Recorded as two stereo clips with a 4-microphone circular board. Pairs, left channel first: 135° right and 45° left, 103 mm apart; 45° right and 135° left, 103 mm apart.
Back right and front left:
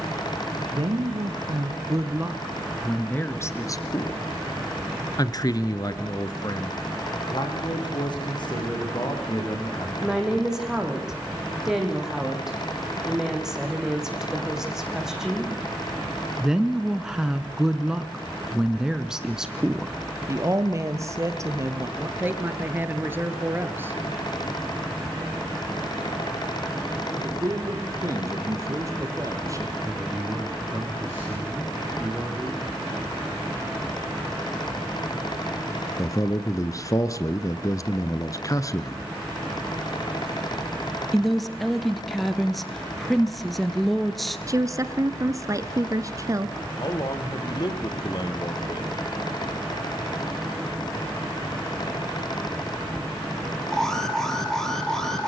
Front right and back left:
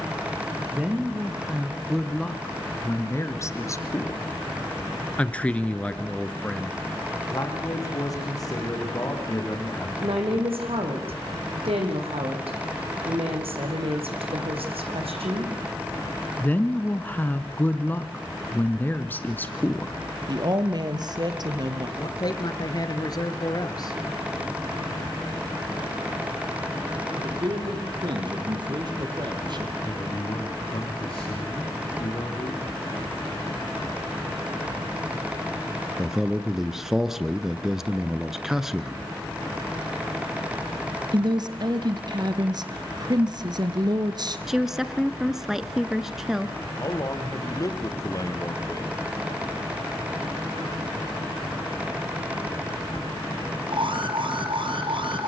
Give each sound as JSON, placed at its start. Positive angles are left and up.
{"t": 0.7, "sound": "a woman speaking", "azimuth_deg": 60, "distance_m": 3.5}
{"t": 5.2, "sound": "a man speaking", "azimuth_deg": -115, "distance_m": 1.4}
{"t": 7.3, "sound": "a man speaking", "azimuth_deg": -95, "distance_m": 8.0}
{"t": 10.0, "sound": "a woman speaking", "azimuth_deg": 130, "distance_m": 6.0}
{"t": 16.4, "sound": "a woman speaking", "azimuth_deg": -25, "distance_m": 1.1}
{"t": 20.3, "sound": "a woman speaking", "azimuth_deg": 100, "distance_m": 2.0}
{"t": 22.0, "sound": "a man speaking", "azimuth_deg": -15, "distance_m": 2.0}
{"t": 27.2, "sound": "a man speaking", "azimuth_deg": 100, "distance_m": 4.5}
{"t": 29.8, "sound": "a man speaking", "azimuth_deg": -25, "distance_m": 4.5}
{"t": 36.0, "sound": "a man speaking", "azimuth_deg": -145, "distance_m": 1.4}
{"t": 41.1, "sound": "a woman speaking", "azimuth_deg": 135, "distance_m": 1.6}
{"t": 44.5, "sound": "a woman speaking", "azimuth_deg": 50, "distance_m": 1.2}
{"t": 46.8, "sound": "a man speaking", "azimuth_deg": -95, "distance_m": 3.5}
{"t": 53.7, "sound": "an alarm", "azimuth_deg": 140, "distance_m": 3.0}